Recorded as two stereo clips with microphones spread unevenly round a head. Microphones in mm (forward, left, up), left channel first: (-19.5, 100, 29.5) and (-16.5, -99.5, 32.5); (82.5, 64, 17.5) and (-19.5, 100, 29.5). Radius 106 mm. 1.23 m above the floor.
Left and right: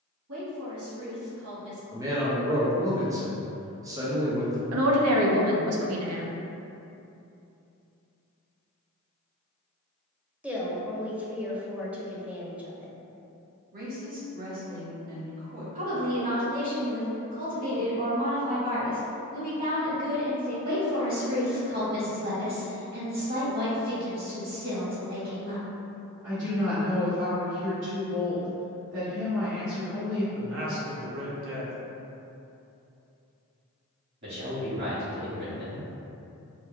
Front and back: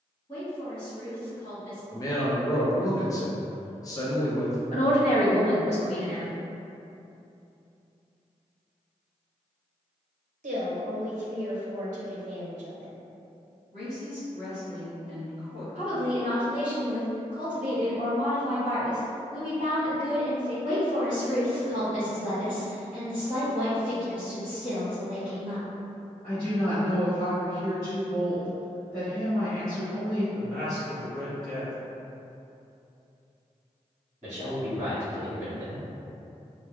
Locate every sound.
0.3 s a woman speaking: 85° right, 1.9 m
1.9 s a man speaking: 25° right, 0.6 m
4.7 s a woman speaking: 70° right, 0.6 m
10.4 s a woman speaking: 175° right, 0.7 m
13.7 s a woman speaking: 135° right, 1.4 m
15.8 s a woman speaking: 140° right, 1.6 m
20.6 s a woman speaking: 135° right, 1.6 m
26.2 s a woman speaking: 100° right, 1.8 m
30.4 s a man speaking: 105° right, 1.1 m
34.2 s a man speaking: 125° right, 1.9 m